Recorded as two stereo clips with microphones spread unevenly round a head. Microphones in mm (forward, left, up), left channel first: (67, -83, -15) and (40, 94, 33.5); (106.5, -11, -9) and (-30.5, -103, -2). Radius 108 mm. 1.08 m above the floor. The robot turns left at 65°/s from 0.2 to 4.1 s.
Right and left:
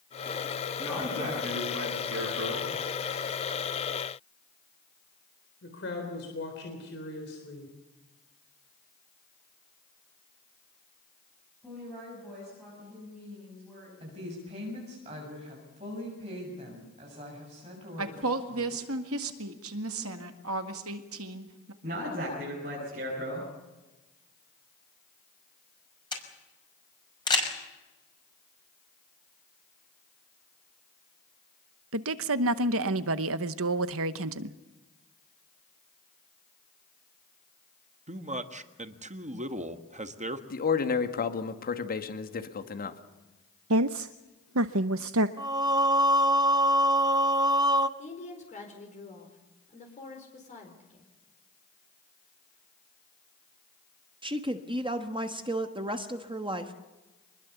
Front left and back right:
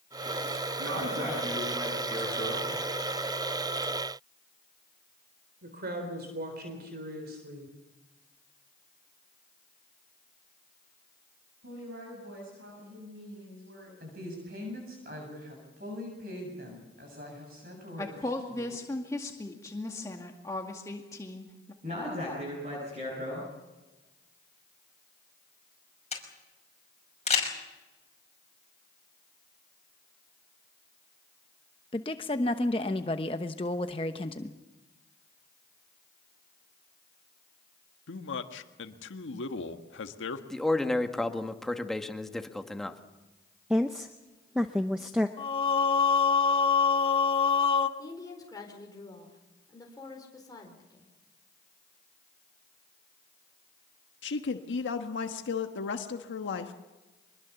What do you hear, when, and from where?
0.8 s a man speaking: 170° right, 10 m; by 2.7 s 65° left, 10 m
5.6 s a woman speaking: 120° right, 4 m
11.6 s a woman speaking: 170° right, 7 m
14.0 s a woman speaking: 160° left, 7.5 m
18.0 s a woman speaking: 110° left, 2.0 m
21.8 s a man speaking: 155° left, 7.5 m
26.1 s a camera shutter: 15° right, 5.5 m
31.9 s a woman speaking: 100° left, 0.9 m
38.1 s a man speaking: 45° left, 1.5 m
40.5 s a man speaking: 55° right, 1.9 m
43.7 s a woman speaking: 130° left, 0.5 m
45.4 s singing: 75° left, 0.7 m
48.0 s a woman speaking: 35° right, 4.5 m
54.2 s a woman speaking: 35° left, 1.3 m